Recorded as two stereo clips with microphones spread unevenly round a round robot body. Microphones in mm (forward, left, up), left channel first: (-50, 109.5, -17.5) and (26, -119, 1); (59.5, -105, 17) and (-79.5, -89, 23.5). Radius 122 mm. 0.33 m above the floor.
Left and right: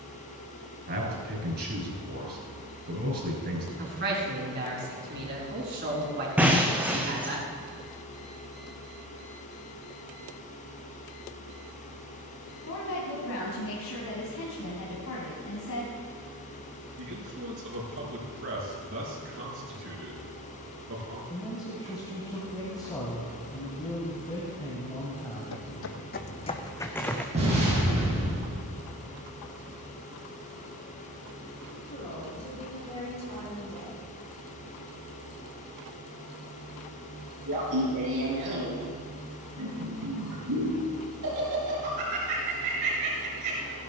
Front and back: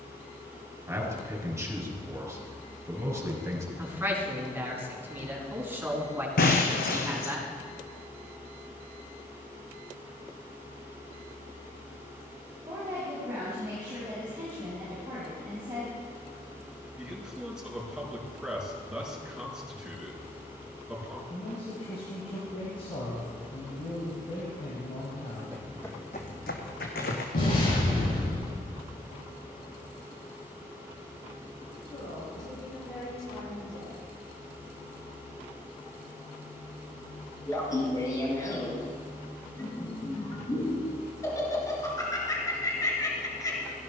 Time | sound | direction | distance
0.9 | a man speaking | 115° right | 5 m
3.8 | a man speaking | 115° right | 4.5 m
6.4 | breaking glass | 10° left | 1.6 m
12.7 | a woman speaking | 105° left | 2.5 m
17.0 | a man speaking | 100° right | 5 m
21.3 | a man speaking | 40° left | 1.9 m
25.5 | footsteps | 100° left | 0.9 m
27.3 | an explosion | 10° right | 6 m
31.7 | a woman speaking | 45° left | 6 m
37.5 | laughter | 70° right | 4.5 m